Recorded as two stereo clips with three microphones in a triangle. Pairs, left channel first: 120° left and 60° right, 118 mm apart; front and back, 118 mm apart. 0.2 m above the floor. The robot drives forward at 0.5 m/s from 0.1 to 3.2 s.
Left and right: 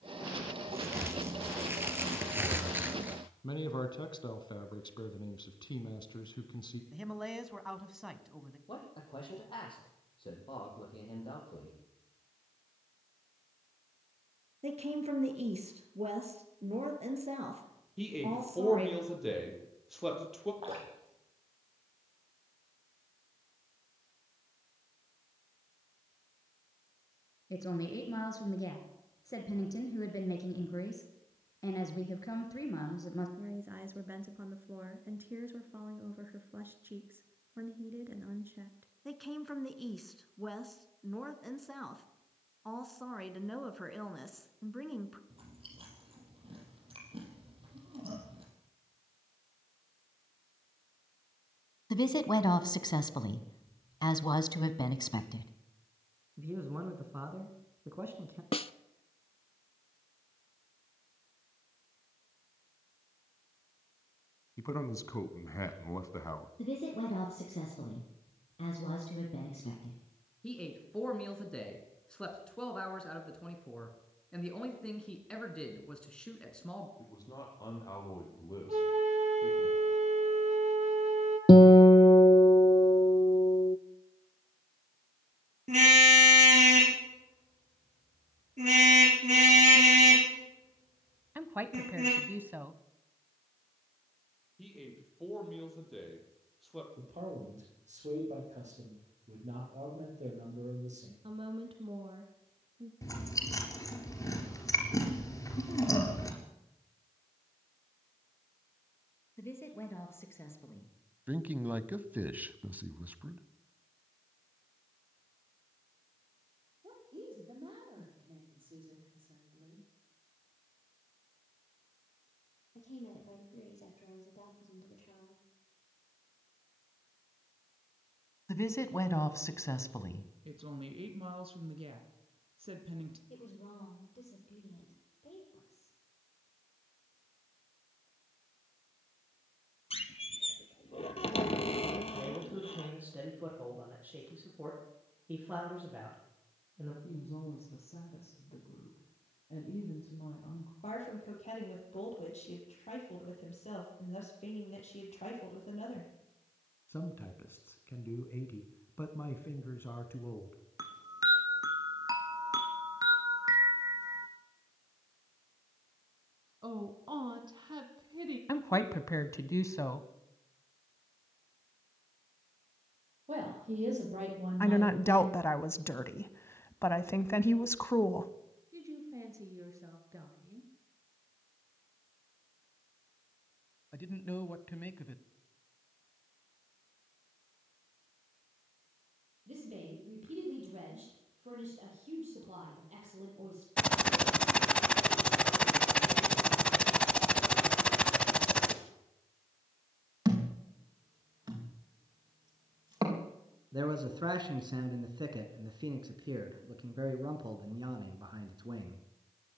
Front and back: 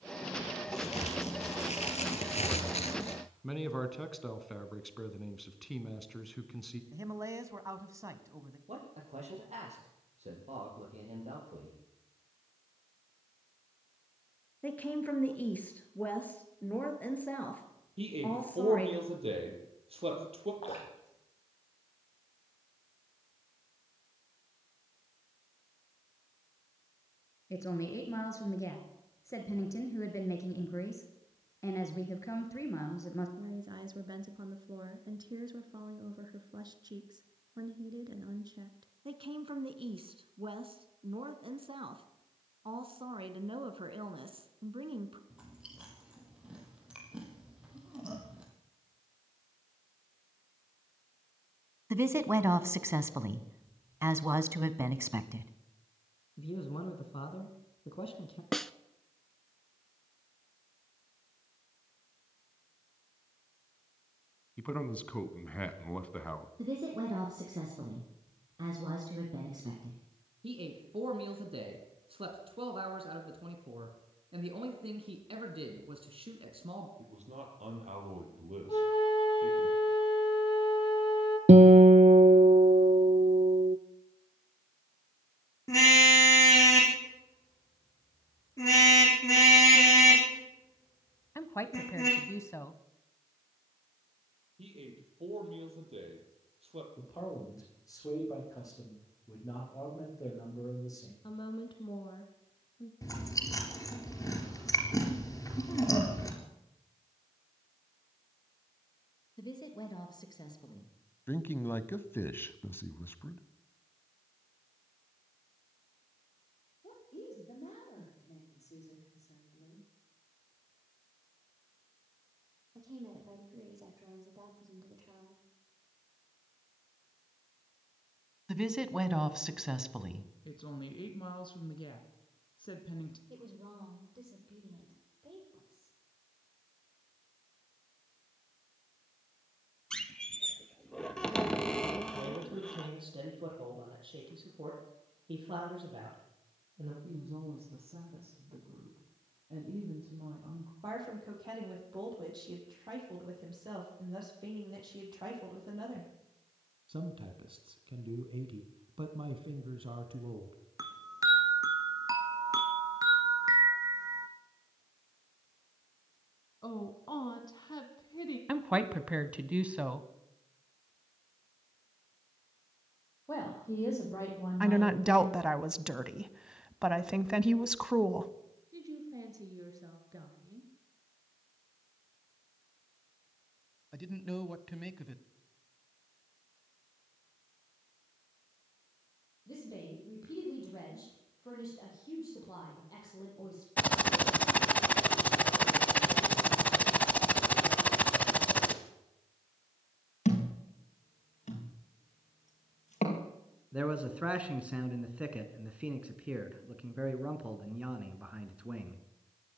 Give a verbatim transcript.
Many of our textile fabrics bear the names of tea masters who conceived. The Himalayas were out of sight over the... What a question to ask, said Fogg, looking at him doubtfully. They came from the east, west, north, and south. He ate All four sides. meals a day, slept twelve... It's only eight miles from the Gap, said Pennington, who had been making inquiries. And as we have come three miles, it must... Mary's eyes were bent upon the floor, and tears were falling over her flushed cheeks, unheeded and unchecked. They came from the east, west, north, and south, all sorry to know of her illness, and bringing... Pr The visit went off successfully, as was to have been expected. If he was one with the father, the question kept... He put on his coat and hat and left the house. The visit went off successfully, as was to have been expected. He ate four meals a day, slept twelve hours out of the twenty-four, and the only thing he ever did was to shoot at small... It was not unalloyed bliss. I'm quite prepared to do so. He ate four meals a day, slept... The Parliament, swayed by custom, would not augment their number in the same. A moment more. The visit went off successfully. Drinking like a fish, Bessie whispered. What is the matter? demanded Susan concernedly. I came at it by degrees after I was adopted into the tribe. The visit went off successfully. It's only eight miles from the Gap, said Pennington. It was wrong, disobedient, faithless. Unable to obtain a steady foothold on that shaky support, he flounders about. And the... He was always the saddest of the group, and even to my uncle. Far from coquetting with Boldwood, she had trifled with himself, and thus feigning that she had trifled with another. Some typists can do eighty, but my fingers are too old. Oh, Aunt, have pity. I'm quite prepared to do so. Well, he is a bright one. I do not doubt that I was dirty, but I think that he was cruel. Did you fancy yourself dying? I didn't know what to make of it. This bay, repeatedly dredged, furnished a huge supply of excellent oysters. There was a thrashing sound in the thicket, and the phoenix appeared, looking very rumpled and yawning behind its wing.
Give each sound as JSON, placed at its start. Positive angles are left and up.
{"t": 0.7, "sound": "a crack", "azimuth_deg": 10, "distance_m": 3.5}
{"t": 3.4, "sound": "a man speaking", "azimuth_deg": 90, "distance_m": 2.5}
{"t": 6.9, "sound": "a man speaking", "azimuth_deg": -145, "distance_m": 1.8}
{"t": 8.7, "sound": "a man speaking", "azimuth_deg": 165, "distance_m": 7.0}
{"t": 14.6, "sound": "a woman speaking", "azimuth_deg": -75, "distance_m": 3.5}
{"t": 18.0, "sound": "a man speaking", "azimuth_deg": -145, "distance_m": 5.5}
{"t": 20.6, "sound": "dripping", "azimuth_deg": -30, "distance_m": 5.5}
{"t": 27.5, "sound": "a woman speaking", "azimuth_deg": 60, "distance_m": 4.0}
{"t": 33.4, "sound": "a woman speaking", "azimuth_deg": -130, "distance_m": 2.0}
{"t": 39.0, "sound": "a woman speaking", "azimuth_deg": -150, "distance_m": 2.0}
{"t": 45.3, "sound": "chewing", "azimuth_deg": -95, "distance_m": 5.0}
{"t": 51.9, "sound": "a woman speaking", "azimuth_deg": 125, "distance_m": 1.3}
{"t": 56.4, "sound": "a man speaking", "azimuth_deg": 5, "distance_m": 2.5}
{"t": 58.5, "sound": "a snare drum", "azimuth_deg": 85, "distance_m": 0.6}
{"t": 64.6, "sound": "a man speaking", "azimuth_deg": 75, "distance_m": 1.6}
{"t": 66.6, "sound": "a woman speaking", "azimuth_deg": 130, "distance_m": 3.0}
{"t": 70.4, "sound": "a man speaking", "azimuth_deg": -160, "distance_m": 2.5}
{"t": 77.0, "sound": "a man speaking", "azimuth_deg": 180, "distance_m": 7.0}
{"t": 78.7, "sound": "a flute", "azimuth_deg": -45, "distance_m": 3.0}
{"t": 81.5, "sound": "a guitar", "azimuth_deg": 170, "distance_m": 1.4}
{"t": 85.7, "sound": "a car horn", "azimuth_deg": -60, "distance_m": 7.5}
{"t": 91.3, "sound": "a woman speaking", "azimuth_deg": -10, "distance_m": 1.0}
{"t": 94.6, "sound": "a man speaking", "azimuth_deg": -150, "distance_m": 5.0}
{"t": 97.0, "sound": "a man speaking", "azimuth_deg": -60, "distance_m": 8.5}
{"t": 101.2, "sound": "a woman speaking", "azimuth_deg": -35, "distance_m": 2.0}
{"t": 103.0, "sound": "chewing", "azimuth_deg": 60, "distance_m": 4.5}
{"t": 109.4, "sound": "a woman speaking", "azimuth_deg": 50, "distance_m": 4.0}
{"t": 111.3, "sound": "a man speaking", "azimuth_deg": -15, "distance_m": 1.0}
{"t": 116.8, "sound": "a woman speaking", "azimuth_deg": -20, "distance_m": 9.0}
{"t": 122.8, "sound": "a woman speaking", "azimuth_deg": 120, "distance_m": 7.5}
{"t": 128.5, "sound": "a woman speaking", "azimuth_deg": 100, "distance_m": 1.6}
{"t": 130.4, "sound": "a woman speaking", "azimuth_deg": -35, "distance_m": 2.5}
{"t": 133.3, "sound": "a woman speaking", "azimuth_deg": 135, "distance_m": 8.5}
{"t": 139.9, "sound": "a squeak", "azimuth_deg": 85, "distance_m": 1.3}
{"t": 142.1, "sound": "a man speaking", "azimuth_deg": -135, "distance_m": 6.0}
{"t": 147.0, "sound": "a woman speaking", "azimuth_deg": 150, "distance_m": 8.0}
{"t": 150.8, "sound": "a woman speaking", "azimuth_deg": 130, "distance_m": 7.0}
{"t": 156.9, "sound": "a man speaking", "azimuth_deg": -175, "distance_m": 2.0}
{"t": 160.8, "sound": "a chime", "azimuth_deg": -120, "distance_m": 2.0}
{"t": 166.6, "sound": "a woman speaking", "azimuth_deg": -30, "distance_m": 1.8}
{"t": 168.5, "sound": "a woman speaking", "azimuth_deg": 115, "distance_m": 1.0}
{"t": 173.3, "sound": "a woman speaking", "azimuth_deg": -65, "distance_m": 7.0}
{"t": 174.6, "sound": "a woman speaking", "azimuth_deg": 105, "distance_m": 1.0}
{"t": 178.7, "sound": "a woman speaking", "azimuth_deg": -120, "distance_m": 4.0}
{"t": 183.9, "sound": "a man speaking", "azimuth_deg": 80, "distance_m": 1.0}
{"t": 189.5, "sound": "a woman speaking", "azimuth_deg": -60, "distance_m": 8.0}
{"t": 193.8, "sound": "typing on a keyboard", "azimuth_deg": 55, "distance_m": 1.0}
{"t": 200.2, "sound": "a thud", "azimuth_deg": -5, "distance_m": 5.5}
{"t": 203.7, "sound": "a man speaking", "azimuth_deg": -100, "distance_m": 2.5}